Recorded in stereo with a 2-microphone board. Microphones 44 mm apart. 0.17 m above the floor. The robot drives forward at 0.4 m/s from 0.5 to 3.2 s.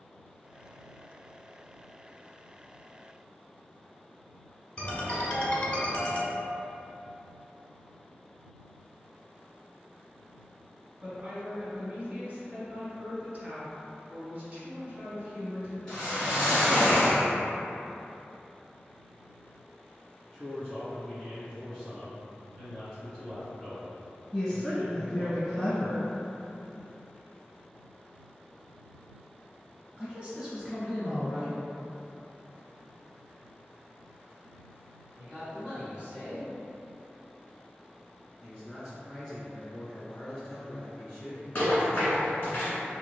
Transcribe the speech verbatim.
But either Epimetheus had not heard the tap, or was too much out of humor to perceive that he was disturbing him. George often began for some and lasted till after dark. He is certainly very clever. I guess this was covered in all right. They got the money, you say? It is not surprising that Lord Hypарлus telegraphed they should.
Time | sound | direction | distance
4.8 | a ringtone | 25° left (ahead or behind) | 0.6 m
11.0 | a woman speaking | 30° right (ahead or behind) | 1.2 m
15.9 | a whoosh | 15° left (ahead or behind) | 1.4 m
20.3 | a man speaking | 10° left (ahead or behind) | 1.3 m
24.3 | a woman speaking | 5° right (ahead or behind) | 1.1 m
30.0 | a man speaking | 20° right (ahead or behind) | 1.3 m
35.2 | a man speaking | 20° right (ahead or behind) | 1.5 m
38.4 | a man speaking | 10° left (ahead or behind) | 1.9 m
41.5 | a rattle | 35° left (ahead or behind) | 1.3 m